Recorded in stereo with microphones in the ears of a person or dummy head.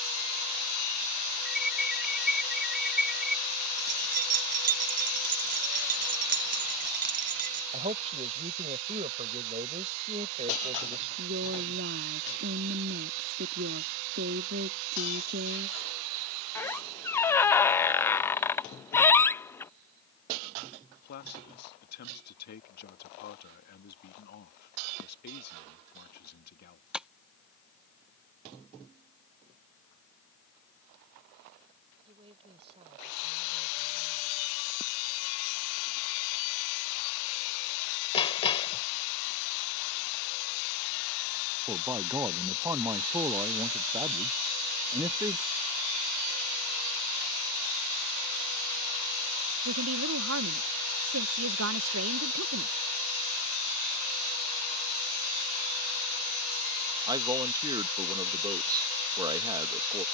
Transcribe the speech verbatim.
I hope she is reaping a field for good labors, being faithful to the... You're live in the mix with your favorite D Js. Placidus attempts to take Jotapata and is beaten off. Vespasian marches into Gallia. He waved me aside. Well, by God, and upon my soul I want it badly. And if they... There can be little harm in it, since she has gone astray in good company. I volunteered for one of the boats, where I had, of course,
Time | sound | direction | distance
1.4 | an alarm | 5° right (ahead or behind) | ?
3.8 | keys jangling | 55° right (ahead or behind) | ?
7.7 | a man speaking | 35° right (ahead or behind) | ?
11.2 | a woman speaking | 60° right (ahead or behind) | ?
16.6 | a squeak | 15° left (ahead or behind) | ?
21.0 | a man speaking | 55° left (ahead or behind) | ?
26.9 | tapping | centre (ahead or behind) | ?
32.0 | a woman speaking | 30° right (ahead or behind) | ?
38.1 | hammering | 30° left (ahead or behind) | ?
41.7 | a man speaking | 20° right (ahead or behind) | ?
49.6 | a woman speaking | 85° right | ?
57.1 | a man speaking | 20° right (ahead or behind) | ?